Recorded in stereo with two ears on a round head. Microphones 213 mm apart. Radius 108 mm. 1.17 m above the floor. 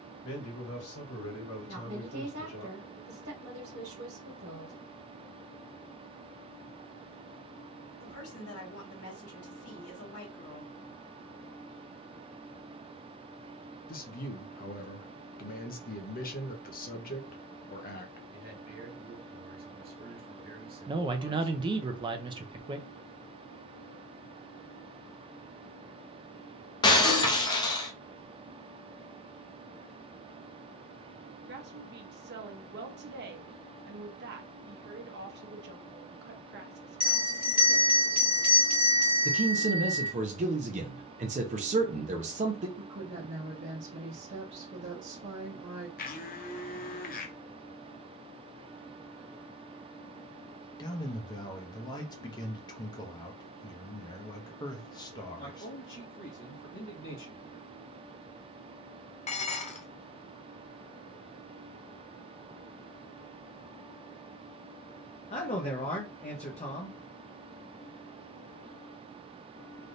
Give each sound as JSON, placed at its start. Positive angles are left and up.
{"t": 0.2, "sound": "a man speaking", "side_deg": 70, "distance_m": 1.5}
{"t": 1.7, "sound": "a woman speaking", "side_deg": -55, "distance_m": 1.4}
{"t": 8.0, "sound": "a woman speaking", "side_deg": 65, "distance_m": 1.8}
{"t": 13.9, "sound": "a man speaking", "side_deg": 40, "distance_m": 0.8}
{"t": 18.3, "sound": "a man speaking", "side_deg": -45, "distance_m": 1.7}
{"t": 20.9, "sound": "a man speaking", "side_deg": -20, "distance_m": 0.6}
{"t": 26.8, "sound": "breaking glass", "side_deg": 20, "distance_m": 0.5}
{"t": 31.5, "sound": "a woman speaking", "side_deg": -50, "distance_m": 1.0}
{"t": 37.0, "sound": "a bell", "side_deg": 40, "distance_m": 1.8}
{"t": 39.2, "sound": "a man speaking", "side_deg": -35, "distance_m": 0.6}
{"t": 42.8, "sound": "a woman speaking", "side_deg": -55, "distance_m": 0.9}
{"t": 46.0, "sound": "a blender", "side_deg": 40, "distance_m": 0.6}
{"t": 50.8, "sound": "a man speaking", "side_deg": 20, "distance_m": 0.7}
{"t": 55.4, "sound": "a man speaking", "side_deg": 35, "distance_m": 1.5}
{"t": 59.3, "sound": "dishes clattering", "side_deg": 30, "distance_m": 0.6}
{"t": 65.3, "sound": "a man speaking", "side_deg": 30, "distance_m": 0.7}